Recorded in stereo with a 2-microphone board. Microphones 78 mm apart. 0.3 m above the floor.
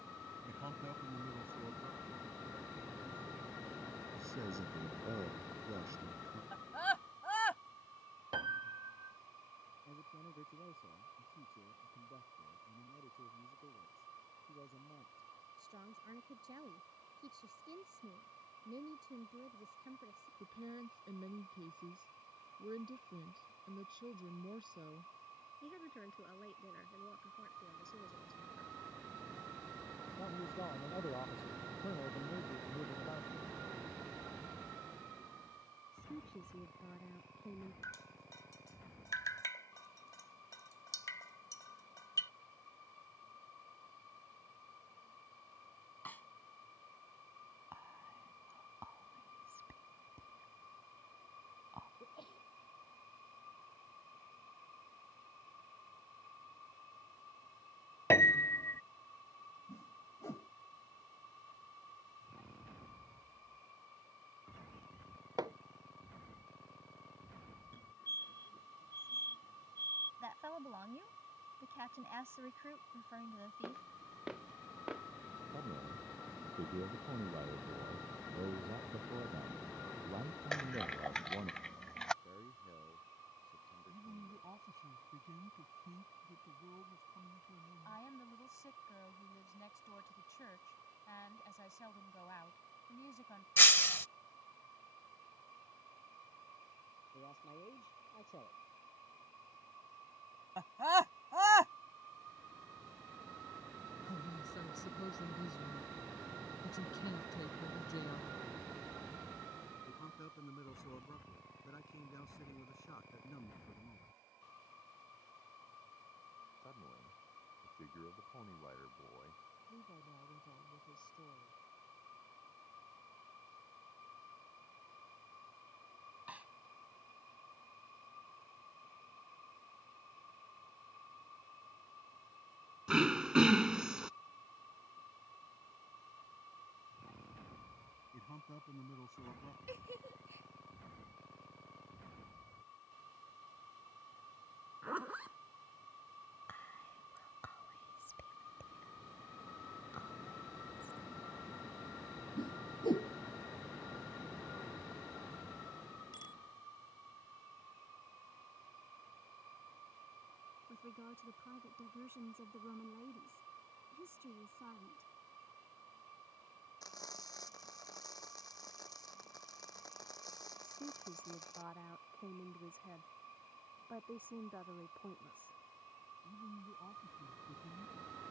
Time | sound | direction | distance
0.5 | a man speaking | 30° right (ahead or behind) | ?
4.2 | a man speaking | 40° right (ahead or behind) | ?
6.5 | a scream | 20° left (ahead or behind) | ?
8.3 | a piano | 65° right (ahead or behind) | ?
9.8 | a man speaking | 40° left (ahead or behind) | ?
15.6 | a woman speaking | 60° right (ahead or behind) | ?
20.4 | a woman speaking | 75° right (ahead or behind) | ?
25.6 | a woman speaking | 5° left (ahead or behind) | ?
30.2 | a man speaking | 45° left (ahead or behind) | ?
35.9 | a woman speaking | 10° left (ahead or behind) | ?
37.8 | dripping | 45° left (ahead or behind) | ?
46.0 | a snare drum | 25° left (ahead or behind) | ?
47.7 | whispering | 30° right (ahead or behind) | ?
52.0 | a sneeze | 80° left | ?
58.1 | a piano | 35° left (ahead or behind) | ?
59.7 | a whoosh | 40° left (ahead or behind) | ?
65.4 | hammering | 55° right (ahead or behind) | ?
67.7 | a fire alarm | 30° left (ahead or behind) | ?
70.2 | a woman speaking | 30° right (ahead or behind) | ?
73.6 | footsteps | 5° right (ahead or behind) | ?
75.5 | a man speaking | 70° right (ahead or behind) | ?
80.5 | typing on a keyboard | 10° left (ahead or behind) | ?
82.2 | a man speaking | 65° right (ahead or behind) | ?
83.9 | a man speaking | 50° right (ahead or behind) | ?
87.8 | a woman speaking | 40° left (ahead or behind) | ?
93.6 | breaking glass | 30° left (ahead or behind) | ?
97.1 | a man speaking | 60° left (ahead or behind) | ?
100.6 | a scream | 40° right (ahead or behind) | ?
104.0 | a woman speaking | 55° left (ahead or behind) | ?
109.8 | a man speaking | 50° left (ahead or behind) | ?
116.6 | a man speaking | 45° left (ahead or behind) | ?
119.7 | a woman speaking | 70° left (ahead or behind) | ?
126.3 | a snare drum | 20° right (ahead or behind) | ?
132.9 | throat clearing | 10° right (ahead or behind) | ?
138.1 | a man speaking | 45° left (ahead or behind) | ?
139.7 | a giggle | 35° right (ahead or behind) | ?
144.8 | a zipper | 20° right (ahead or behind) | ?
146.5 | whispering | 25° left (ahead or behind) | ?
152.4 | a whoosh | 80° left | ?
156.1 | a bicycle bell | 65° left (ahead or behind) | ?
160.7 | a woman speaking | 30° right (ahead or behind) | ?
166.8 | frying | 55° left (ahead or behind) | ?
170.6 | a woman speaking | 25° right (ahead or behind) | ?
176.2 | a man speaking | 45° left (ahead or behind) | ?